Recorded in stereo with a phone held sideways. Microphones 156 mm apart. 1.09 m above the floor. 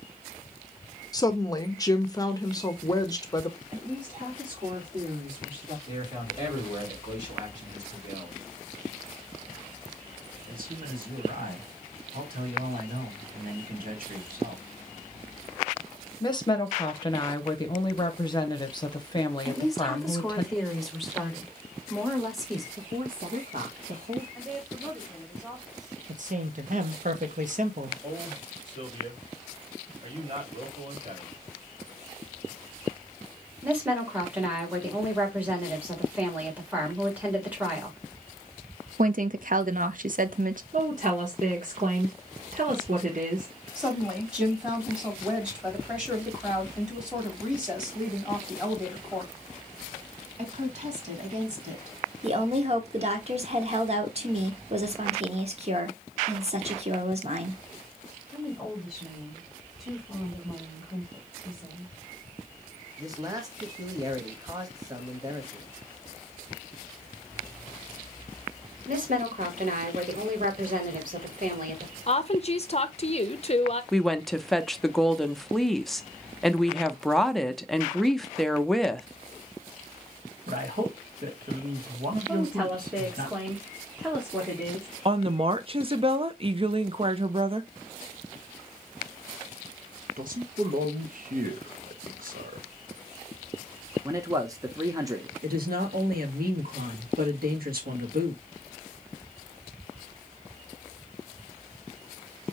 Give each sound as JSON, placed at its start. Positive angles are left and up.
{"t": 1.1, "sound": "a woman speaking", "side_deg": 25, "distance_m": 0.7}
{"t": 3.7, "sound": "a woman speaking", "side_deg": -35, "distance_m": 2.5}
{"t": 5.9, "sound": "a man speaking", "side_deg": -30, "distance_m": 3.0}
{"t": 10.5, "sound": "a man speaking", "side_deg": -65, "distance_m": 1.8}
{"t": 16.2, "sound": "a woman speaking", "side_deg": 30, "distance_m": 0.9}
{"t": 19.4, "sound": "a woman speaking", "side_deg": 0, "distance_m": 1.5}
{"t": 22.8, "sound": "a woman speaking", "side_deg": -65, "distance_m": 1.2}
{"t": 24.4, "sound": "a woman speaking", "side_deg": 0, "distance_m": 3.0}
{"t": 26.1, "sound": "a man speaking", "side_deg": -55, "distance_m": 0.9}
{"t": 28.0, "sound": "a man speaking", "side_deg": -35, "distance_m": 2.5}
{"t": 33.6, "sound": "a woman speaking", "side_deg": -10, "distance_m": 2.5}
{"t": 39.0, "sound": "a woman speaking", "side_deg": -60, "distance_m": 0.5}
{"t": 40.7, "sound": "a woman speaking", "side_deg": -55, "distance_m": 1.2}
{"t": 43.8, "sound": "a woman speaking", "side_deg": -5, "distance_m": 3.5}
{"t": 50.4, "sound": "a woman speaking", "side_deg": -50, "distance_m": 1.6}
{"t": 52.2, "sound": "a woman speaking", "side_deg": -45, "distance_m": 1.1}
{"t": 58.3, "sound": "a woman speaking", "side_deg": 0, "distance_m": 2.0}
{"t": 63.0, "sound": "a man speaking", "side_deg": -25, "distance_m": 1.1}
{"t": 68.9, "sound": "a woman speaking", "side_deg": -60, "distance_m": 1.6}
{"t": 72.1, "sound": "a woman speaking", "side_deg": 45, "distance_m": 0.6}
{"t": 73.9, "sound": "a woman speaking", "side_deg": 0, "distance_m": 0.6}
{"t": 80.5, "sound": "a man speaking", "side_deg": -70, "distance_m": 1.8}
{"t": 82.3, "sound": "a woman speaking", "side_deg": -15, "distance_m": 1.3}
{"t": 85.0, "sound": "a woman speaking", "side_deg": -35, "distance_m": 0.5}
{"t": 90.2, "sound": "a man speaking", "side_deg": -65, "distance_m": 1.0}
{"t": 94.0, "sound": "a man speaking", "side_deg": -20, "distance_m": 0.8}
{"t": 95.4, "sound": "a woman speaking", "side_deg": -75, "distance_m": 1.2}